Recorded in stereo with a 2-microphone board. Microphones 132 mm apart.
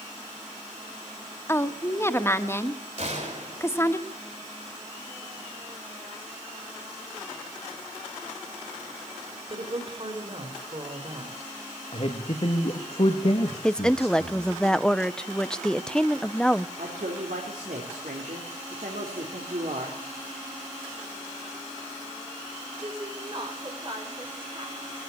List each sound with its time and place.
1.5 s a woman speaking: 20° left (ahead or behind), 1.6 m
3.0 s a gunshot: 60° right (ahead or behind), 7 m
9.5 s a woman speaking: 45° right (ahead or behind), 3.5 m
11.9 s a man speaking: 50° left (ahead or behind), 1.7 m
13.6 s a woman speaking: 5° left (ahead or behind), 0.7 m
16.8 s a man speaking: 85° right, 3.5 m
22.8 s a woman speaking: 40° right (ahead or behind), 6 m